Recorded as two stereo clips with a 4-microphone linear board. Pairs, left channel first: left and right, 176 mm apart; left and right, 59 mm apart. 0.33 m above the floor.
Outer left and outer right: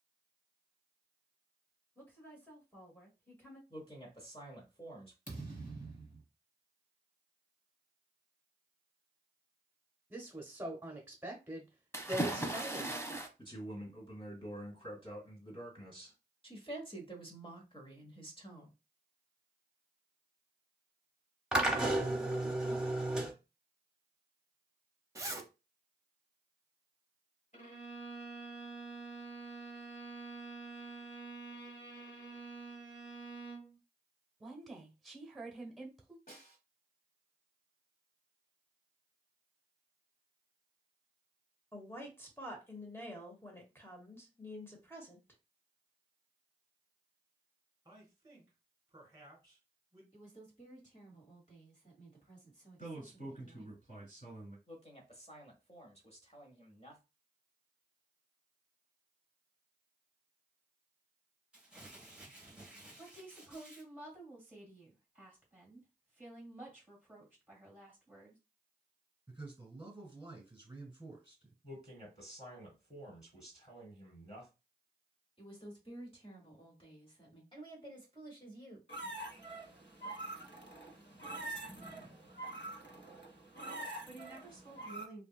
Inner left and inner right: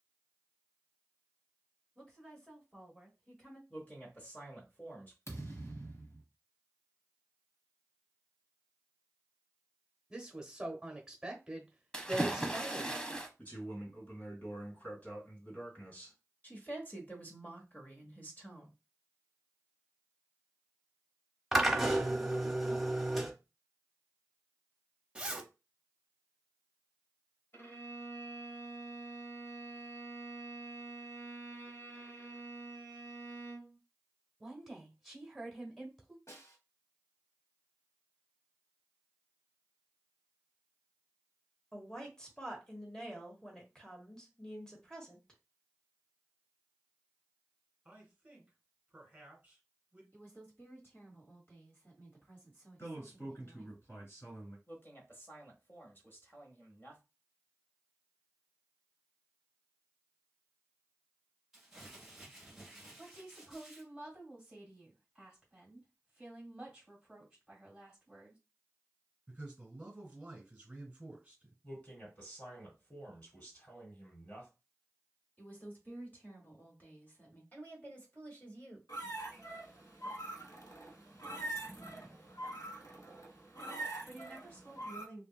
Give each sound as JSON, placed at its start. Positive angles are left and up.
{"t": 1.9, "sound": "a woman speaking", "side_deg": 10, "distance_m": 1.6}
{"t": 3.7, "sound": "a man speaking", "side_deg": 35, "distance_m": 1.1}
{"t": 5.3, "sound": "a thud", "side_deg": 50, "distance_m": 1.0}
{"t": 10.1, "sound": "a woman speaking", "side_deg": -10, "distance_m": 1.0}
{"t": 11.9, "sound": "a splash", "side_deg": 15, "distance_m": 0.6}
{"t": 13.4, "sound": "a man speaking", "side_deg": 30, "distance_m": 2.0}
{"t": 16.4, "sound": "a woman speaking", "side_deg": 30, "distance_m": 0.9}
{"t": 21.5, "sound": "a drill", "side_deg": -5, "distance_m": 0.7}
{"t": 25.1, "sound": "a zipper", "side_deg": -20, "distance_m": 0.5}
{"t": 27.5, "sound": "a violin", "side_deg": 45, "distance_m": 0.9}
{"t": 34.4, "sound": "a woman speaking", "side_deg": 0, "distance_m": 1.2}
{"t": 36.3, "sound": "a snare drum", "side_deg": 60, "distance_m": 1.4}
{"t": 41.7, "sound": "a woman speaking", "side_deg": 15, "distance_m": 1.0}
{"t": 47.9, "sound": "a man speaking", "side_deg": -20, "distance_m": 1.8}
{"t": 50.1, "sound": "a woman speaking", "side_deg": 45, "distance_m": 1.3}
{"t": 52.8, "sound": "a man speaking", "side_deg": 40, "distance_m": 2.0}
{"t": 54.7, "sound": "a man speaking", "side_deg": 35, "distance_m": 1.1}
{"t": 61.5, "sound": "crumpling", "side_deg": -5, "distance_m": 1.5}
{"t": 63.0, "sound": "a woman speaking", "side_deg": -10, "distance_m": 1.9}
{"t": 69.3, "sound": "a man speaking", "side_deg": -15, "distance_m": 1.6}
{"t": 71.6, "sound": "a man speaking", "side_deg": 25, "distance_m": 1.9}
{"t": 75.4, "sound": "a woman speaking", "side_deg": 30, "distance_m": 1.7}
{"t": 77.5, "sound": "a woman speaking", "side_deg": 30, "distance_m": 1.8}
{"t": 78.9, "sound": "a squeak", "side_deg": 85, "distance_m": 0.8}
{"t": 84.1, "sound": "a woman speaking", "side_deg": 20, "distance_m": 2.0}